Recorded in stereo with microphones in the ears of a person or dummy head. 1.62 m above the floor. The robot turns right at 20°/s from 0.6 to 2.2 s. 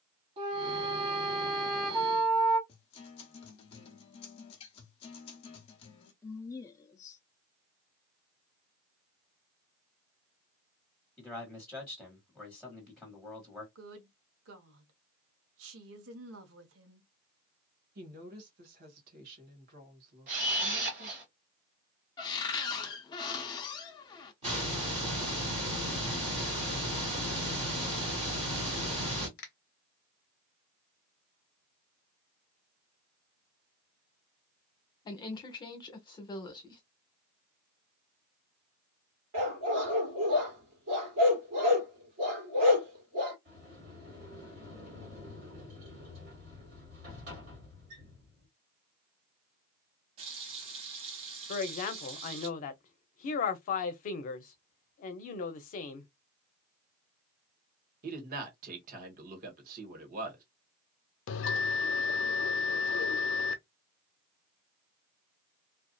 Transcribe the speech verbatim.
Yes. Either I've misjudged him, or he's suddenly become the world's worst. Good God. She is in love with him. He noticed this hesitation in Brahm's look. An interchange of civilities. For example, I know that here are five fingers, and you know the same. He did not take time to look up and see what it was.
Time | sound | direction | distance
0.4 | a flute | 45° right | 1.8 m
2.7 | a guitar | 35° left (ahead or behind) | 0.7 m
6.2 | a woman speaking | 15° left (ahead or behind) | 0.6 m
11.2 | a man speaking | 5° right (ahead or behind) | 1.3 m
13.8 | a woman speaking | 80° right | 0.9 m
17.9 | a woman speaking | 60° right (ahead or behind) | 1.3 m
20.3 | a camera shutter | 45° right (ahead or behind) | 1.0 m
22.2 | a cupboard door | 25° left (ahead or behind) | 0.7 m
24.4 | a hiss | 30° right (ahead or behind) | 1.3 m
29.4 | a finger snap | 50° left (ahead or behind) | 0.7 m
35.0 | a woman speaking | 25° left (ahead or behind) | 0.7 m
39.3 | a dog barking | 45° right (ahead or behind) | 1.6 m
43.5 | a sliding door | 50° right (ahead or behind) | 1.7 m
50.2 | a running tap | 40° right (ahead or behind) | 0.8 m
51.5 | a man speaking | 50° left (ahead or behind) | 0.6 m
58.0 | a man speaking | 55° right (ahead or behind) | 1.2 m
61.3 | a bell | 70° left (ahead or behind) | 0.6 m